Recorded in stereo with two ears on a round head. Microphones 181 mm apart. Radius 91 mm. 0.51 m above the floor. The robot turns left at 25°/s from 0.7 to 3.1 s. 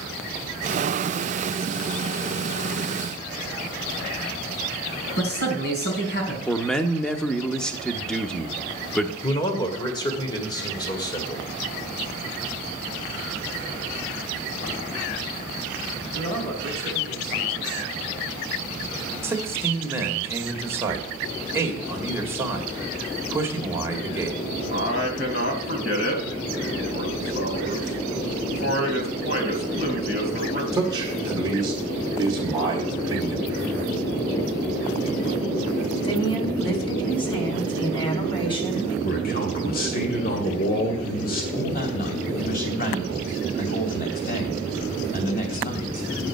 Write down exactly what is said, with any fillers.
But suddenly something happened. For men never elicited duty, but to an onlooker it certainly didn't seem so simple. To an onlooker it certainly didn't seem so simple. Sixteen men came into sight, eight on either side, pushing wide the gate. I cannot forget it, for it is quite as flimsy as the bridge. Such, at least, is my opinion. Simeon lifted his hands in adoration. Where a count was stated on the wall in the school. That night, Lucy rang and all the next day, and the next night.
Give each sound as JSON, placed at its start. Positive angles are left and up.
{"t": 5.2, "sound": "a man speaking", "side_deg": 55, "distance_m": 4.0}
{"t": 6.5, "sound": "a man speaking", "side_deg": 5, "distance_m": 0.8}
{"t": 9.2, "sound": "a man speaking", "side_deg": 20, "distance_m": 2.0}
{"t": 16.1, "sound": "a man speaking", "side_deg": 40, "distance_m": 4.0}
{"t": 19.2, "sound": "a man speaking", "side_deg": -15, "distance_m": 1.9}
{"t": 24.7, "sound": "a man speaking", "side_deg": 70, "distance_m": 2.5}
{"t": 30.7, "sound": "a man speaking", "side_deg": -20, "distance_m": 1.7}
{"t": 36.0, "sound": "a woman speaking", "side_deg": 25, "distance_m": 3.0}
{"t": 39.0, "sound": "a man speaking", "side_deg": 45, "distance_m": 1.5}
{"t": 41.5, "sound": "a man speaking", "side_deg": 45, "distance_m": 3.0}